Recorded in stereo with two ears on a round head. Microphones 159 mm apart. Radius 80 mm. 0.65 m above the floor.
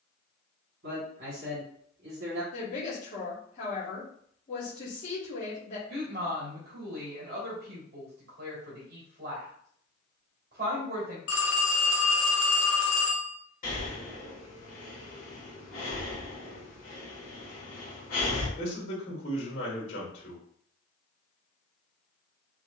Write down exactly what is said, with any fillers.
But I said, "Is there not—" The biggest chore, however, was to see to it that Gutmann, Mikuli and other pupils declared for the E flat. Klindworth and This is the conclusion I have jumped to.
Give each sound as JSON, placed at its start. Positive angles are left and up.
{"t": 0.8, "sound": "a man speaking", "side_deg": -55, "distance_m": 2.5}
{"t": 2.5, "sound": "a woman speaking", "side_deg": 40, "distance_m": 1.5}
{"t": 5.9, "sound": "a woman speaking", "side_deg": -60, "distance_m": 2.0}
{"t": 11.3, "sound": "a phone ringing", "side_deg": 70, "distance_m": 1.7}
{"t": 13.6, "sound": "breathing", "side_deg": 45, "distance_m": 2.5}
{"t": 18.6, "sound": "a man speaking", "side_deg": 35, "distance_m": 2.5}